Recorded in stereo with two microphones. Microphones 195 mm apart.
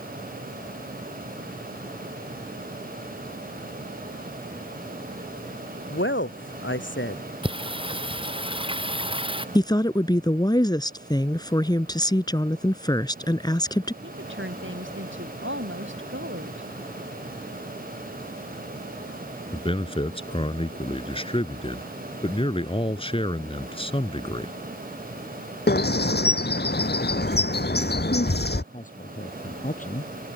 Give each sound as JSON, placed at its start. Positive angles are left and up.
{"t": 5.9, "sound": "a woman speaking", "side_deg": 75}
{"t": 7.4, "sound": "singing", "side_deg": -25}
{"t": 9.6, "sound": "a woman speaking", "side_deg": 20}
{"t": 14.0, "sound": "a woman speaking", "side_deg": -80}
{"t": 19.5, "sound": "a man speaking", "side_deg": 30}
{"t": 25.7, "sound": "a bird", "side_deg": 60}
{"t": 28.7, "sound": "a man speaking", "side_deg": 40}